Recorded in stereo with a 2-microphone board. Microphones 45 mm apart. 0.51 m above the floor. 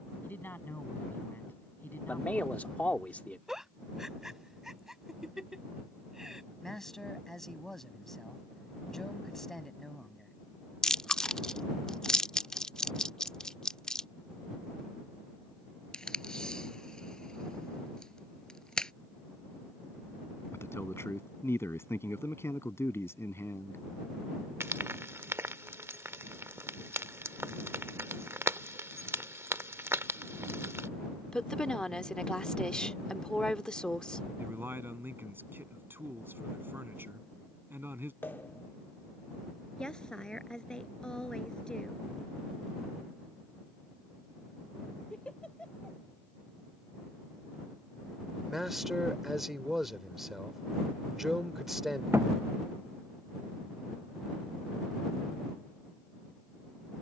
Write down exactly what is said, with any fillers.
He did not know where he went. He did not. The male is always the... Master as he was of himself, Job could stand it no longer. But to tell the truth, neither is thinking of the mechanical duties in hand. Put the bananas in a glass dish and pour over the sauce. They relied on Lincoln's kit of tools for their furniture, and on his... Yes, sire, as they always do. Master as he was of himself, Job could stand...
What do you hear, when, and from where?
0.2 s a man speaking: 50° left (ahead or behind)
2.1 s a man speaking: 35° left (ahead or behind)
3.5 s a giggle: 10° right (ahead or behind)
6.6 s a man speaking: 10° left (ahead or behind)
10.8 s chewing: 15° left (ahead or behind)
15.9 s tape being pulled: 20° left (ahead or behind)
20.5 s a man speaking: 70° left (ahead or behind)
24.6 s frying: 70° right (ahead or behind)
31.3 s a woman speaking: 20° left (ahead or behind)
34.4 s a man speaking: 55° right (ahead or behind)
38.2 s a pop: 45° left (ahead or behind)
39.8 s a woman speaking: 20° left (ahead or behind)
45.1 s a giggle: 20° left (ahead or behind)
48.5 s a man speaking: 5° right (ahead or behind)
52.1 s a thud: 70° right (ahead or behind)